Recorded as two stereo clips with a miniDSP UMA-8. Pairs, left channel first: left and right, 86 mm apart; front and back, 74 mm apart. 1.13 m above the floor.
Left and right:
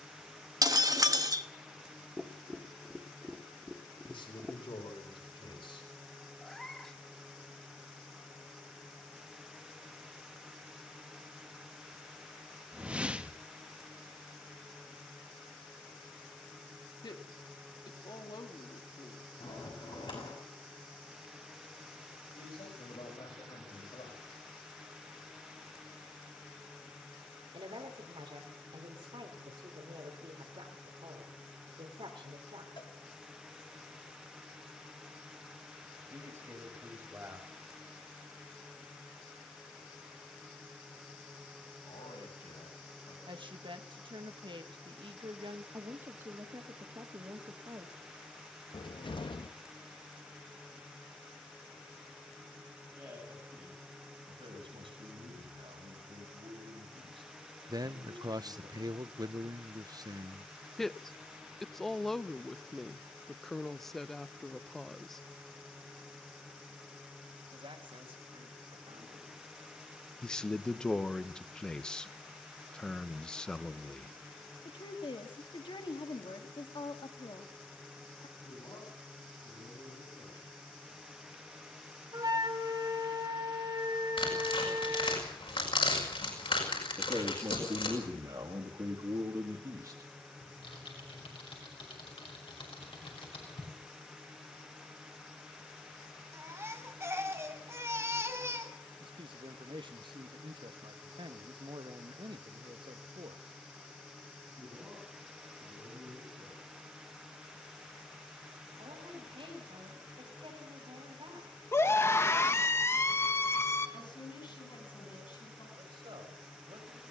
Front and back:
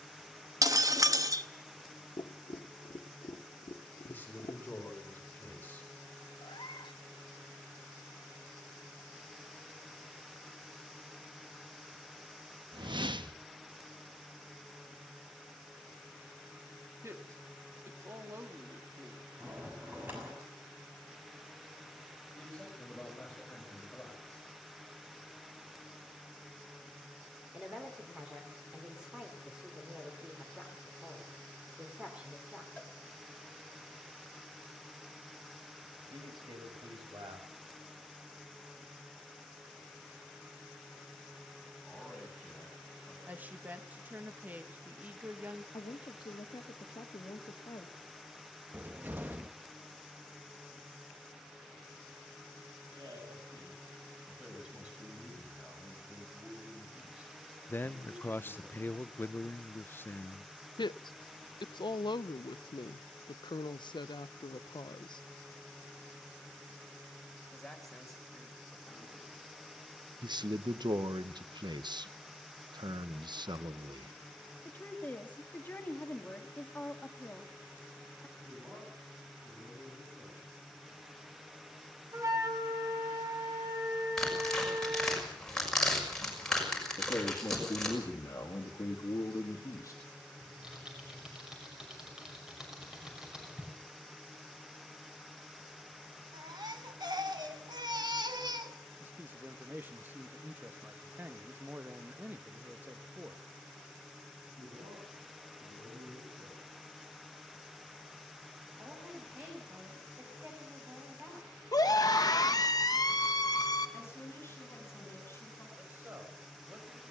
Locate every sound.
0.6 s breaking glass: 135° right, 1.0 m
2.2 s tapping: straight ahead, 1.4 m
4.1 s a man speaking: 70° left, 4 m
6.4 s a cat meowing: 5° left, 1.5 m
12.7 s a whoosh: 165° right, 0.9 m
17.0 s a woman speaking: 125° left, 2 m
19.4 s a bell: 115° left, 6.5 m
22.3 s a man speaking: 85° left, 7 m
27.5 s a woman speaking: 100° right, 3 m
32.8 s a cowbell: 70° left, 2.5 m
36.0 s a man speaking: 155° right, 5 m
41.9 s a man speaking: 90° left, 8 m
43.3 s a woman speaking: 110° right, 1.3 m
45.7 s a woman speaking: 40° right, 1.5 m
48.7 s a cupboard door: 115° left, 0.9 m
52.9 s a man speaking: 155° right, 7 m
54.3 s a man speaking: 100° right, 6.5 m
57.7 s a man speaking: 60° right, 0.6 m
60.8 s a woman speaking: 5° left, 0.5 m
67.5 s a man speaking: 85° right, 4 m
70.2 s a man speaking: 170° left, 0.9 m
74.7 s a woman speaking: 70° left, 2.0 m
78.4 s a man speaking: 115° left, 9.5 m
82.1 s a flute: 130° right, 2 m
84.2 s tearing paper: 85° left, 6 m
87.0 s a man speaking: 50° right, 1.9 m
90.4 s typing on a keyboard: 95° left, 5.5 m
96.3 s a baby crying: 150° right, 1.6 m
99.0 s a man speaking: 115° right, 1.0 m
104.5 s a man speaking: 160° right, 9 m
108.8 s a woman speaking: 115° right, 6.5 m
111.7 s a scream: 30° left, 1.6 m
113.9 s a woman speaking: 65° left, 5 m
115.8 s a man speaking: 115° right, 5.5 m